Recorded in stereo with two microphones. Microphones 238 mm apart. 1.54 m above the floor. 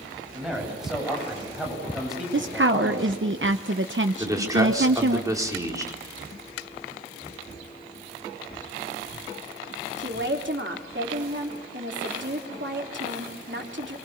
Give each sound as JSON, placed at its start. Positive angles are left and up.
{"t": 0.3, "sound": "a man speaking", "side_deg": 0, "distance_m": 8.5}
{"t": 2.3, "sound": "a woman speaking", "side_deg": -55, "distance_m": 0.8}
{"t": 4.2, "sound": "a man speaking", "side_deg": -15, "distance_m": 4.5}
{"t": 10.0, "sound": "a woman speaking", "side_deg": -50, "distance_m": 3.0}